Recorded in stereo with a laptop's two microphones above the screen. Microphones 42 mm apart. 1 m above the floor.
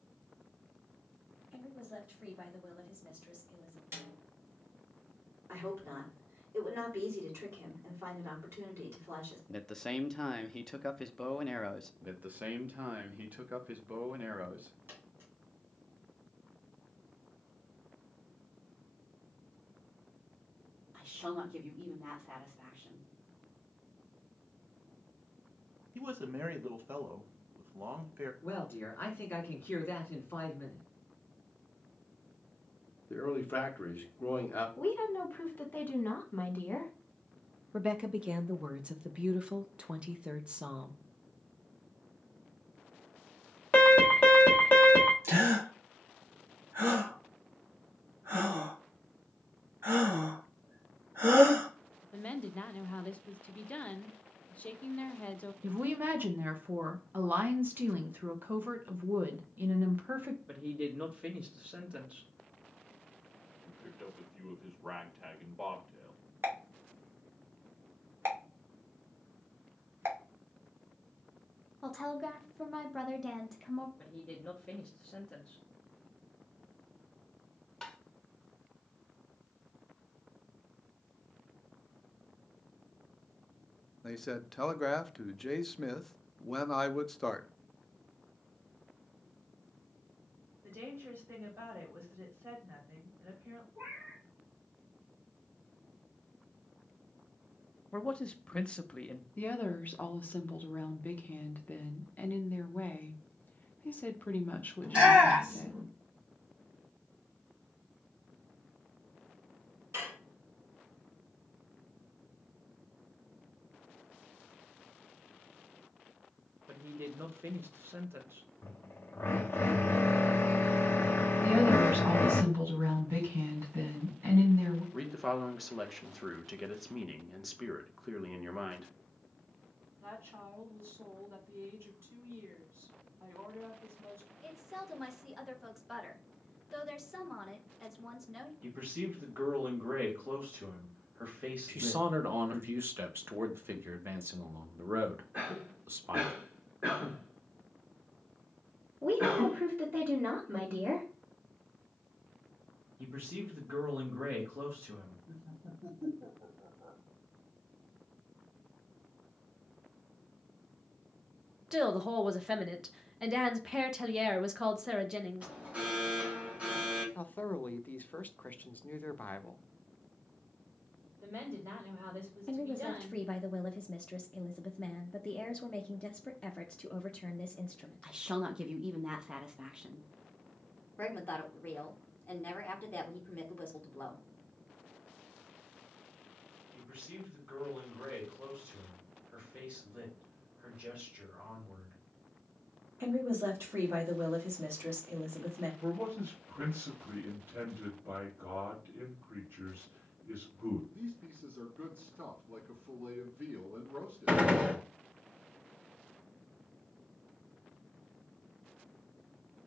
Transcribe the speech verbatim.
Henry was left free by the will of his mistress, Elizabeth. I hope not. It would not be easy to trick him and find an opportunity to flash his... And at the same time, he took up his bow and arrows. And at the same time, he took up his bow and arrows. I shall not give you even that satisfaction. He was a merry little fellow, with long, fair... Well, dear, I think I can cure that in five minutes. The early factories growing up... We have no proof that they do not, my dear. Rebecca began the words of the beautiful twenty-third Psalm. The men did not know how this was to be done, shaking their heads over... If we imagine, therefore, a lion stealing through a covert of wood in an imperfect... But he did not finish the sentence. He picked up a few of his ragtag and bobtail. I'll telegraph for my brother Dan to come over... But he did not finish the sentence. They said, telegraph to J. Smith when I would start. The dangerous thing about it was that it said nothing, and apparently... Or what is principally in... The others all assembled around Big Hand then, and in their way, they said pretty much what John said. But he did not finish the sentence. The others all assembled around Big Hand then, and in their... Read the following selection through to get its meaning and spirit clearly in your mind. That child was sold at the age of two years. I order up his most... It's seldom I see other folks' butter, though there's some on it, as once known... He perceived the girl in gray close to him, her face... She lit. Sauntered on a few steps toward the figure advancing along the road. The spy. We have no proof that they do not, my dear. He perceived the girl in gray close to him. Still, the hall was effeminate, and Anne's père telière was called Sarah Jennings. How thoroughly these first Christians knew their Bible. The men did not know how this was Henry to be was done. Left free by the will of his mistress, Elizabeth Mann, but the heirs were making desperate efforts to overturn this instrument. I shall not give you even that satisfaction. Bregman thought it was real, and never after that would he permit the whistle to blow. He perceived the girl in gray close to him, her face lit, her gesture onward. Henry was left free by the will of his mistress, Elizabeth Mann. For what is principally intended by God in creatures is good. These pieces are good stuff, like a fillet of veal and roasted.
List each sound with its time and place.
1.5 s a woman speaking: 30° right (ahead or behind), 3 m
3.9 s a snare drum: 70° right (ahead or behind), 1.8 m
5.5 s a woman speaking: 75° right (ahead or behind), 3 m
9.5 s a man speaking: 10° left (ahead or behind), 0.6 m
12.0 s a man speaking: 35° right (ahead or behind), 0.6 m
14.9 s a dropped coin: 55° right (ahead or behind), 2.5 m
20.9 s a woman speaking: 45° right (ahead or behind), 2.5 m
25.9 s a man speaking: 55° right (ahead or behind), 0.9 m
28.4 s a man speaking: 55° left (ahead or behind), 1.6 m
33.1 s a man speaking: 50° left (ahead or behind), 0.9 m
34.8 s a woman speaking: 50° left (ahead or behind), 1.1 m
37.7 s a woman speaking: 25° right (ahead or behind), 0.6 m
43.7 s an alarm: 35° left (ahead or behind), 1.1 m
45.2 s a gasp: 70° right (ahead or behind), 2 m
52.0 s a woman speaking: 30° left (ahead or behind), 0.6 m
55.6 s a woman speaking: 45° right (ahead or behind), 0.8 m
60.5 s a woman speaking: 30° right (ahead or behind), 1.5 m
63.7 s a man speaking: 5° right (ahead or behind), 1.3 m
66.4 s a pop: 60° right (ahead or behind), 0.8 m
71.8 s a woman speaking: centre (ahead or behind), 0.6 m
74.0 s a woman speaking: 20° left (ahead or behind), 0.8 m
77.8 s tapping: 10° left (ahead or behind), 1.1 m
84.0 s a man speaking: 5° left (ahead or behind), 0.6 m
90.6 s a woman speaking: 70° right (ahead or behind), 2.5 m
93.8 s a cat meowing: 75° right (ahead or behind), 3.5 m
97.9 s a man speaking: 25° left (ahead or behind), 0.5 m
99.4 s a woman speaking: 40° left (ahead or behind), 0.8 m
104.8 s a shout: 25° right (ahead or behind), 3 m
109.9 s dishes clattering: 85° right, 2.5 m
116.7 s a woman speaking: 60° right (ahead or behind), 0.7 m
118.6 s a drill: 65° left (ahead or behind), 0.8 m
121.4 s a woman speaking: 85° right, 3 m
124.9 s a man speaking: centre (ahead or behind), 0.6 m
130.0 s a woman speaking: 75° right (ahead or behind), 3 m
134.4 s a woman speaking: 5° right (ahead or behind), 0.8 m
138.6 s a man speaking: 50° right (ahead or behind), 2 m
141.7 s a man speaking: 60° right (ahead or behind), 0.7 m
145.3 s a cough: 35° right (ahead or behind), 2.5 m
149.0 s a woman speaking: 60° right (ahead or behind), 2.0 m
153.0 s a man speaking: 70° right (ahead or behind), 2 m
155.3 s laughter: 75° right (ahead or behind), 1.5 m
161.7 s a woman speaking: 10° right (ahead or behind), 0.6 m
165.4 s an alarm: 30° right (ahead or behind), 1.6 m
167.2 s a man speaking: 40° left (ahead or behind), 0.6 m
171.1 s a woman speaking: 85° right, 3 m
172.5 s a woman speaking: 25° left (ahead or behind), 0.6 m
178.0 s a woman speaking: 20° right (ahead or behind), 0.7 m
181.0 s a woman speaking: 40° left (ahead or behind), 1.0 m
186.7 s a man speaking: 35° right (ahead or behind), 3 m
193.0 s a woman speaking: 65° right (ahead or behind), 1.4 m
195.8 s a man speaking: 60° right (ahead or behind), 2 m
200.9 s a man speaking: 55° right (ahead or behind), 2 m
204.3 s a gunshot: 35° right (ahead or behind), 1.4 m